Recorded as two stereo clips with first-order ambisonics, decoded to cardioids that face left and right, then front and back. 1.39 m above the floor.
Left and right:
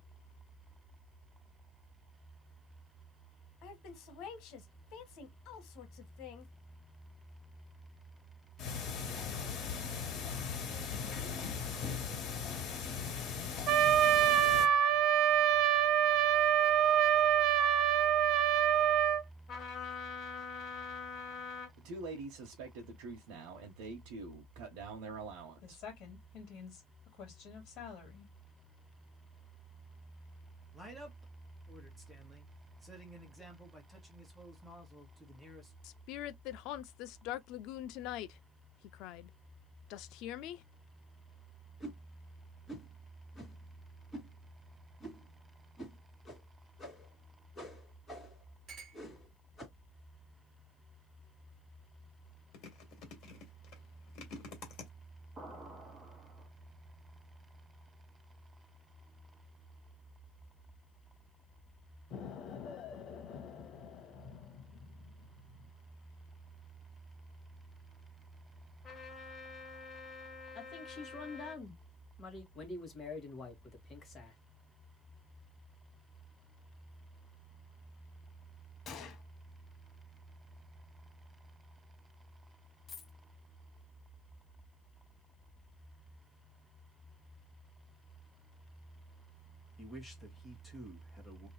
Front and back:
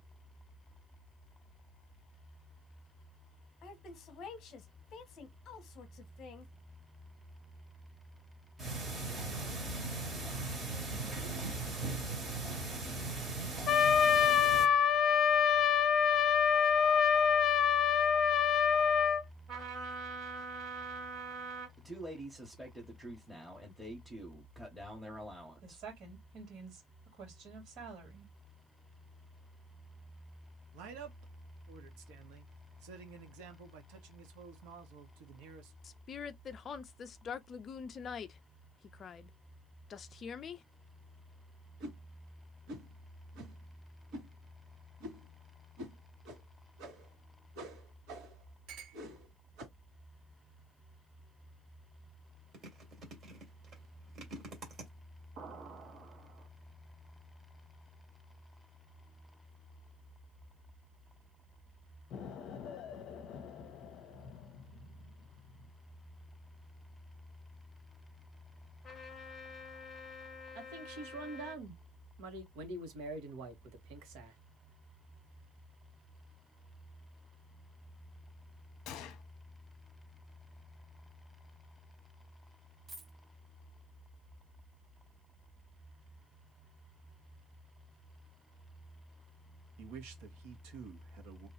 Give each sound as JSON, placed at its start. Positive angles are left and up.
{"t": 3.6, "sound": "a woman speaking", "azimuth_deg": 55, "distance_m": 1.2}
{"t": 8.6, "sound": "ticking", "azimuth_deg": 115, "distance_m": 1.7}
{"t": 13.7, "sound": "a trumpet", "azimuth_deg": -60, "distance_m": 0.6}
{"t": 19.5, "sound": "a trumpet", "azimuth_deg": 140, "distance_m": 2.0}
{"t": 21.8, "sound": "a man speaking", "azimuth_deg": -95, "distance_m": 1.0}
{"t": 25.6, "sound": "a woman speaking", "azimuth_deg": 135, "distance_m": 2.0}
{"t": 30.7, "sound": "a man speaking", "azimuth_deg": -170, "distance_m": 1.5}
{"t": 35.8, "sound": "a woman speaking", "azimuth_deg": 65, "distance_m": 0.5}
{"t": 41.8, "sound": "a whoosh", "azimuth_deg": 170, "distance_m": 2.0}
{"t": 48.7, "sound": "a clink", "azimuth_deg": -150, "distance_m": 1.5}
{"t": 52.5, "sound": "chewing", "azimuth_deg": 120, "distance_m": 1.8}
{"t": 55.4, "sound": "an explosion", "azimuth_deg": -160, "distance_m": 2.0}
{"t": 62.1, "sound": "an explosion", "azimuth_deg": 40, "distance_m": 0.8}
{"t": 68.8, "sound": "a trumpet", "azimuth_deg": 50, "distance_m": 1.1}
{"t": 70.5, "sound": "a woman speaking", "azimuth_deg": 160, "distance_m": 1.8}
{"t": 72.5, "sound": "a man speaking", "azimuth_deg": 160, "distance_m": 1.7}
{"t": 78.9, "sound": "a gunshot", "azimuth_deg": 35, "distance_m": 0.9}
{"t": 82.9, "sound": "a dropped coin", "azimuth_deg": 140, "distance_m": 0.7}
{"t": 89.8, "sound": "a man speaking", "azimuth_deg": 180, "distance_m": 1.6}